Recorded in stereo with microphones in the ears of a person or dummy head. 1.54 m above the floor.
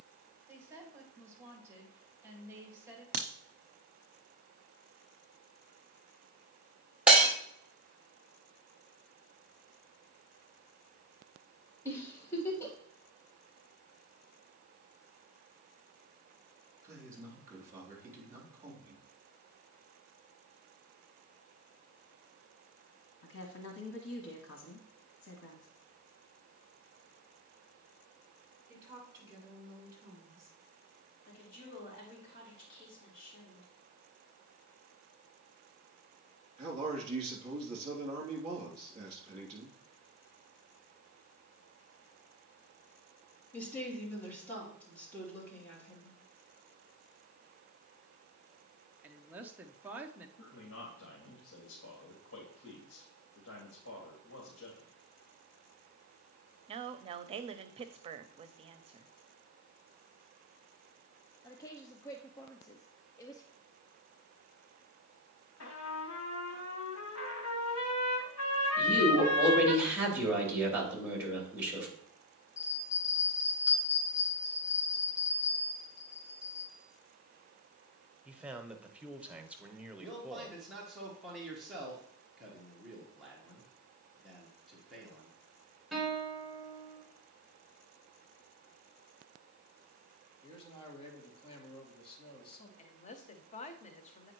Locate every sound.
0.5 s a woman speaking: 15° right (ahead or behind), 2 m
3.1 s a crack: 45° right (ahead or behind), 0.6 m
7.1 s breaking glass: 5° right (ahead or behind), 2.5 m
11.8 s a giggle: 15° left (ahead or behind), 1.7 m
16.8 s a man speaking: 15° right (ahead or behind), 3.5 m
23.2 s a woman speaking: 75° left (ahead or behind), 1.6 m
28.7 s a woman speaking: 20° right (ahead or behind), 4.5 m
31.3 s a woman speaking: 35° left (ahead or behind), 4 m
36.6 s a man speaking: 35° right (ahead or behind), 3 m
43.5 s a woman speaking: 10° left (ahead or behind), 3 m
49.0 s a woman speaking: 10° right (ahead or behind), 0.6 m
50.4 s a man speaking: 75° left (ahead or behind), 2 m
56.7 s a woman speaking: 35° right (ahead or behind), 0.6 m
61.4 s a woman speaking: 15° left (ahead or behind), 0.6 m
65.6 s a trumpet: 80° left, 1.5 m
68.8 s a woman speaking: 10° right (ahead or behind), 3.5 m
72.6 s a bell: 20° left (ahead or behind), 1.9 m
78.2 s a man speaking: 10° right (ahead or behind), 0.8 m
80.0 s a man speaking: 5° right (ahead or behind), 1.2 m
85.9 s a guitar: centre (ahead or behind), 3 m
90.4 s a man speaking: 30° left (ahead or behind), 2 m
92.8 s a woman speaking: 35° left (ahead or behind), 0.8 m